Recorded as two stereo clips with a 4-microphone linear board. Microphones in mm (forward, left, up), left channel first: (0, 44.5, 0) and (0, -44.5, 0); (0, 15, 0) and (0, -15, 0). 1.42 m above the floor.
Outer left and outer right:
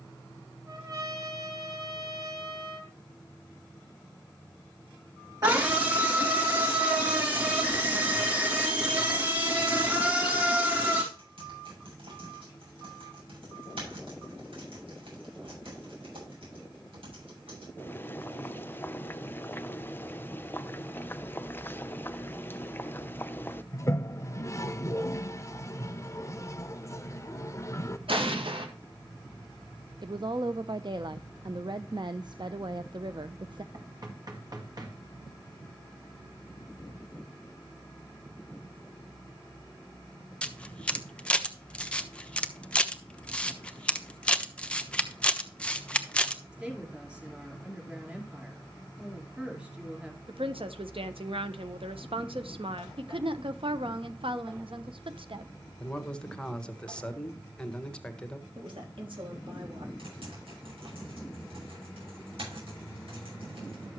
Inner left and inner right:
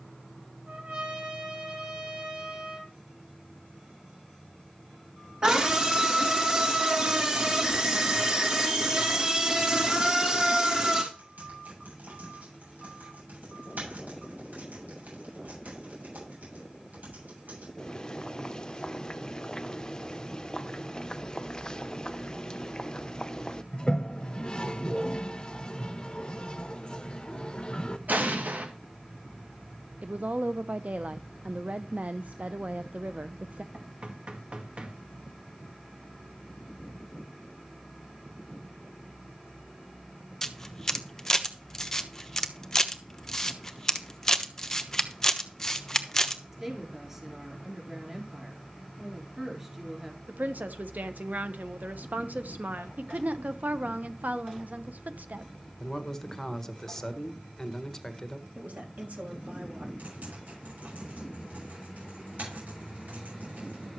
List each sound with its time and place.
0.7 s a trumpet: 45° right (ahead or behind), 4.5 m
5.4 s a scream: 45° right (ahead or behind), 2.5 m
11.1 s typing on a keyboard: 85° right, 7.5 m
17.8 s boiling: 25° left (ahead or behind), 0.7 m
23.7 s a toilet flushing: 35° left (ahead or behind), 0.7 m
28.1 s an explosion: 80° right, 1.8 m
30.0 s a woman speaking: 55° right (ahead or behind), 0.6 m
33.7 s knocking: 50° right (ahead or behind), 1.9 m
40.4 s a camera shutter: 15° left (ahead or behind), 1.1 m
46.5 s a woman speaking: 15° right (ahead or behind), 4 m
50.3 s a woman speaking: 85° right, 1.3 m
53.0 s a woman speaking: 75° right (ahead or behind), 1.1 m
55.8 s a man speaking: 10° left (ahead or behind), 1.5 m
58.5 s a woman speaking: 70° right (ahead or behind), 3.5 m
60.0 s typing on a keyboard: 85° right, 8.5 m